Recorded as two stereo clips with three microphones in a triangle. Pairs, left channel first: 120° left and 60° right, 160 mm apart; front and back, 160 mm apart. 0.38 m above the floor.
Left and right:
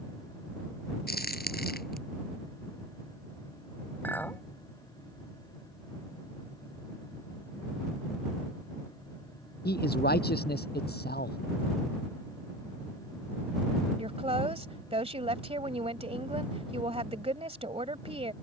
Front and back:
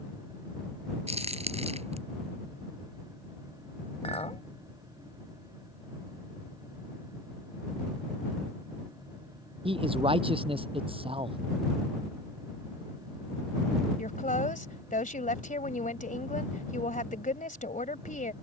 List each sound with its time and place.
1.1 s a crack: 130° left
4.0 s a clink: 45° left
9.7 s a man speaking: 125° left
14.0 s a woman speaking: 15° right